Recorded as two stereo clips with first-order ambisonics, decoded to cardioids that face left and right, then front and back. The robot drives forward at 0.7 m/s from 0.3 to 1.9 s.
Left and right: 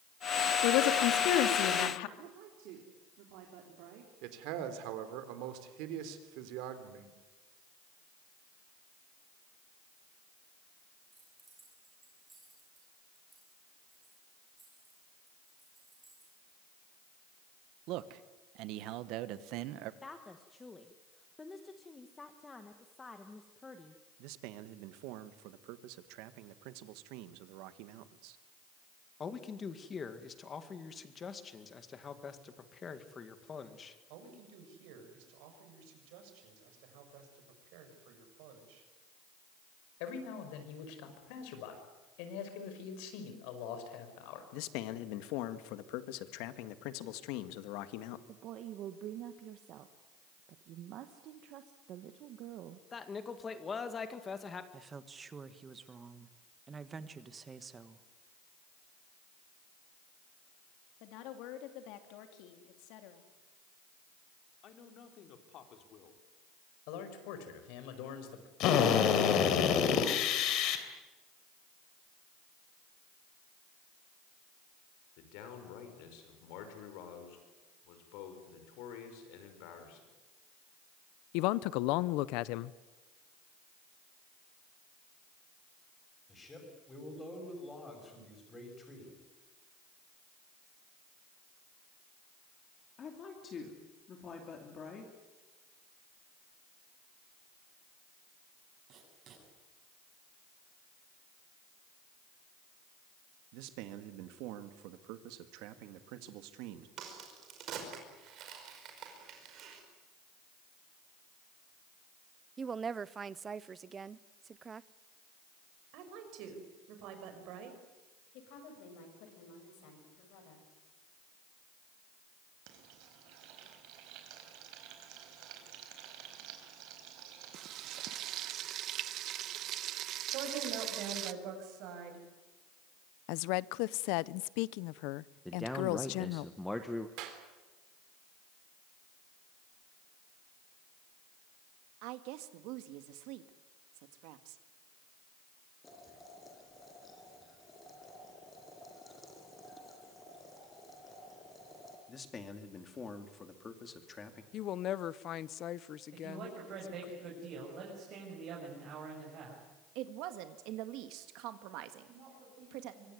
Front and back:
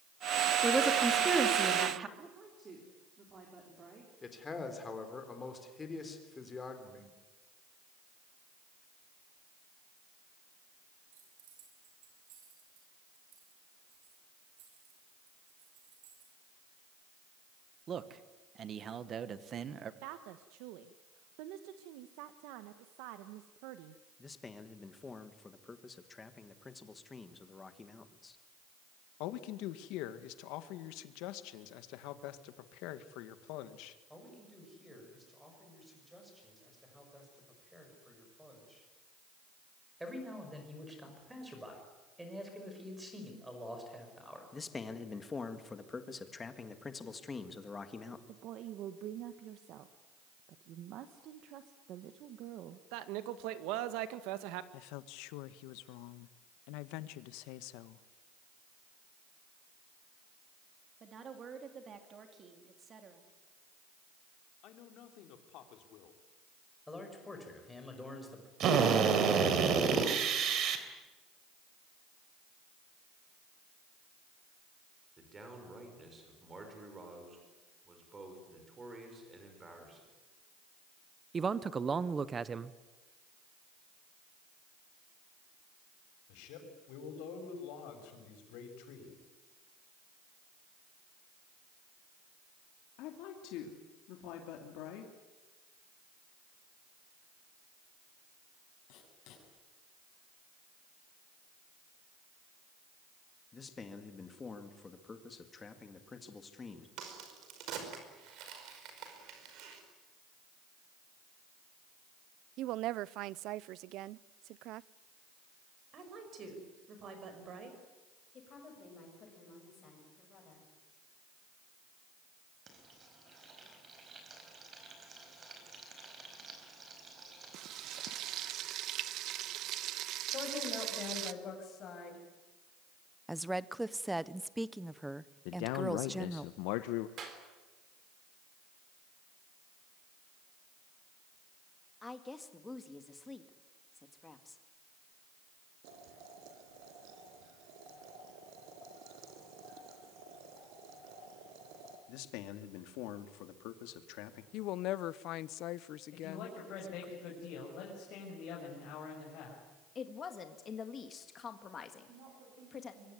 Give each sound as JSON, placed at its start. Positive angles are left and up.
{"t": 0.6, "sound": "a woman speaking", "azimuth_deg": 95, "distance_m": 2.5}
{"t": 2.2, "sound": "a woman speaking", "azimuth_deg": -110, "distance_m": 4.0}
{"t": 4.2, "sound": "a man speaking", "azimuth_deg": -75, "distance_m": 3.5}
{"t": 11.1, "sound": "keys jangling", "azimuth_deg": -170, "distance_m": 9.5}
{"t": 17.9, "sound": "a man speaking", "azimuth_deg": -120, "distance_m": 1.5}
{"t": 20.0, "sound": "a woman speaking", "azimuth_deg": 170, "distance_m": 1.3}
{"t": 24.2, "sound": "a man speaking", "azimuth_deg": -75, "distance_m": 1.6}
{"t": 29.2, "sound": "a man speaking", "azimuth_deg": 20, "distance_m": 1.9}
{"t": 34.1, "sound": "a man speaking", "azimuth_deg": -90, "distance_m": 7.0}
{"t": 40.0, "sound": "a man speaking", "azimuth_deg": 95, "distance_m": 5.5}
{"t": 44.5, "sound": "a man speaking", "azimuth_deg": 75, "distance_m": 1.8}
{"t": 48.3, "sound": "a woman speaking", "azimuth_deg": -135, "distance_m": 1.3}
{"t": 52.9, "sound": "a man speaking", "azimuth_deg": 160, "distance_m": 1.9}
{"t": 54.7, "sound": "a woman speaking", "azimuth_deg": -20, "distance_m": 1.4}
{"t": 61.0, "sound": "a woman speaking", "azimuth_deg": 115, "distance_m": 3.0}
{"t": 64.6, "sound": "a man speaking", "azimuth_deg": 40, "distance_m": 3.5}
{"t": 66.9, "sound": "a man speaking", "azimuth_deg": 80, "distance_m": 5.0}
{"t": 68.6, "sound": "a drill", "azimuth_deg": 130, "distance_m": 3.0}
{"t": 75.2, "sound": "a man speaking", "azimuth_deg": 105, "distance_m": 6.0}
{"t": 81.3, "sound": "a man speaking", "azimuth_deg": 110, "distance_m": 0.7}
{"t": 86.3, "sound": "a man speaking", "azimuth_deg": 15, "distance_m": 6.5}
{"t": 93.0, "sound": "a woman speaking", "azimuth_deg": 30, "distance_m": 3.0}
{"t": 98.9, "sound": "writing", "azimuth_deg": -35, "distance_m": 8.0}
{"t": 103.5, "sound": "a man speaking", "azimuth_deg": -75, "distance_m": 1.6}
{"t": 107.0, "sound": "a crack", "azimuth_deg": -140, "distance_m": 5.5}
{"t": 112.6, "sound": "a woman speaking", "azimuth_deg": -155, "distance_m": 0.6}
{"t": 115.9, "sound": "a woman speaking", "azimuth_deg": -120, "distance_m": 5.5}
{"t": 118.3, "sound": "a woman speaking", "azimuth_deg": 65, "distance_m": 8.5}
{"t": 122.7, "sound": "frying", "azimuth_deg": -110, "distance_m": 4.5}
{"t": 127.5, "sound": "frying", "azimuth_deg": -135, "distance_m": 1.0}
{"t": 130.3, "sound": "a woman speaking", "azimuth_deg": -60, "distance_m": 6.5}
{"t": 133.3, "sound": "a woman speaking", "azimuth_deg": 95, "distance_m": 0.6}
{"t": 135.4, "sound": "a man speaking", "azimuth_deg": 5, "distance_m": 1.1}
{"t": 137.2, "sound": "a clap", "azimuth_deg": -120, "distance_m": 3.5}
{"t": 142.0, "sound": "a woman speaking", "azimuth_deg": -80, "distance_m": 1.7}
{"t": 145.8, "sound": "boiling", "azimuth_deg": 170, "distance_m": 4.0}
{"t": 152.1, "sound": "a man speaking", "azimuth_deg": 20, "distance_m": 2.0}
{"t": 154.5, "sound": "a woman speaking", "azimuth_deg": 40, "distance_m": 0.8}
{"t": 156.1, "sound": "a man speaking", "azimuth_deg": -40, "distance_m": 6.0}
{"t": 159.9, "sound": "a woman speaking", "azimuth_deg": -65, "distance_m": 1.6}
{"t": 161.9, "sound": "a woman speaking", "azimuth_deg": -145, "distance_m": 10.0}